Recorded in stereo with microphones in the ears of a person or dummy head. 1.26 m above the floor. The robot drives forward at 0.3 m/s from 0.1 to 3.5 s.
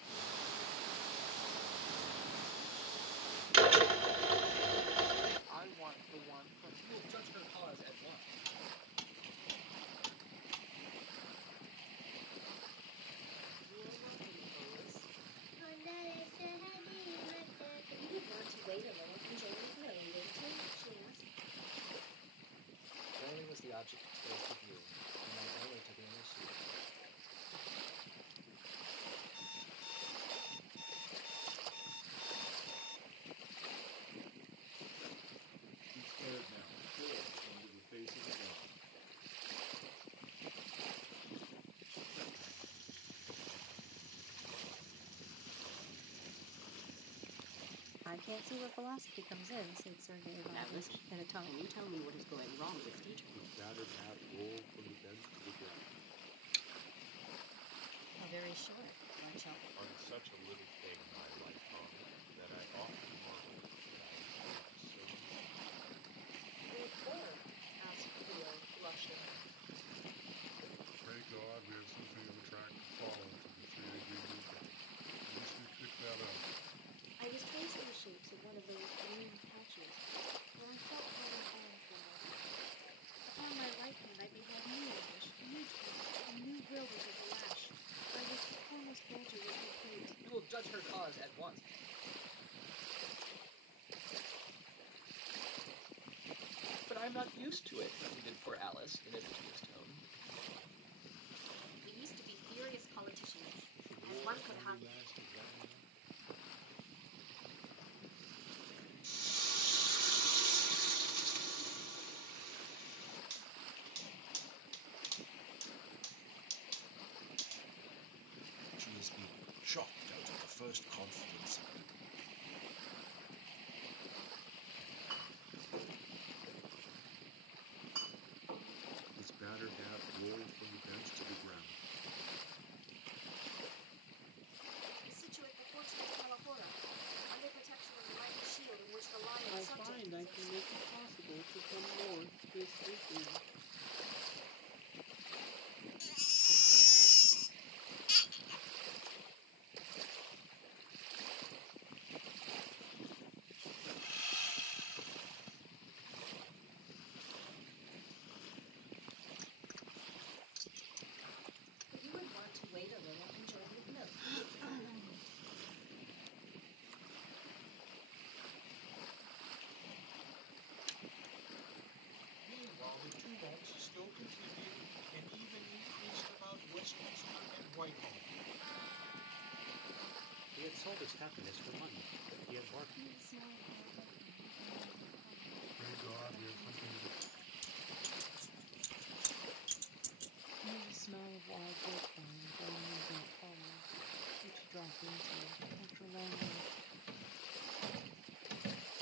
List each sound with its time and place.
3.5 s a drill: 30° right (ahead or behind), 1.3 m
5.5 s a woman speaking: 5° right (ahead or behind), 1.2 m
6.8 s a man speaking: 75° right (ahead or behind), 2.5 m
8.4 s cutlery clinking: 20° right (ahead or behind), 1.7 m
13.7 s a woman speaking: 50° right (ahead or behind), 2.5 m
15.6 s singing: 60° right (ahead or behind), 4 m
17.9 s a woman speaking: 55° right (ahead or behind), 3.5 m
23.2 s a man speaking: 5° left (ahead or behind), 1.0 m
29.3 s an alarm clock: 60° right (ahead or behind), 5 m
35.9 s a man speaking: 70° right (ahead or behind), 2.5 m
42.4 s boiling: 60° right (ahead or behind), 4.5 m
48.0 s a woman speaking: 10° right (ahead or behind), 0.7 m
50.5 s a woman speaking: 70° right (ahead or behind), 1.5 m
53.3 s a man speaking: 10° right (ahead or behind), 0.9 m
56.5 s chewing: 5° right (ahead or behind), 0.7 m
58.2 s a woman speaking: 80° right, 1.1 m
59.8 s a man speaking: 40° right (ahead or behind), 1.4 m
66.6 s a woman speaking: 30° right (ahead or behind), 1.9 m
71.0 s a man speaking: 55° right (ahead or behind), 1.1 m
77.2 s a woman speaking: 65° right (ahead or behind), 3 m
83.3 s a woman speaking: 40° left (ahead or behind), 0.6 m
90.2 s a man speaking: 5° left (ahead or behind), 1.0 m
96.9 s a man speaking: 5° left (ahead or behind), 1.1 m
101.8 s a woman speaking: 70° right (ahead or behind), 2.5 m
103.7 s a man speaking: 55° right (ahead or behind), 1.7 m
109.0 s frying: 60° right (ahead or behind), 5 m
113.3 s a pop: 65° right (ahead or behind), 3.5 m
118.8 s a man speaking: 65° right (ahead or behind), 1.5 m
124.8 s a clink: 80° right, 5 m
129.2 s a man speaking: 80° right, 1.3 m
135.1 s a woman speaking: 60° right (ahead or behind), 4.5 m
139.5 s a woman speaking: 30° left (ahead or behind), 1.3 m
146.0 s a baby crying: 50° left (ahead or behind), 0.6 m
154.0 s sawing: 15° left (ahead or behind), 1.4 m
159.4 s crushing: 65° right (ahead or behind), 5 m
161.9 s a woman speaking: 40° right (ahead or behind), 2.5 m
164.2 s throat clearing: 80° right, 2.5 m
170.9 s a crack: 70° right (ahead or behind), 1.6 m
172.4 s a man speaking: 60° right (ahead or behind), 4 m
178.6 s a trumpet: 15° right (ahead or behind), 1.8 m
180.6 s a man speaking: 30° right (ahead or behind), 1.1 m
183.0 s a woman speaking: 70° right (ahead or behind), 1.1 m
185.8 s a man speaking: 15° left (ahead or behind), 1.5 m
187.2 s keys jangling: 70° right (ahead or behind), 4 m
190.6 s a woman speaking: 20° left (ahead or behind), 0.9 m
195.6 s a rattle: 50° right (ahead or behind), 2 m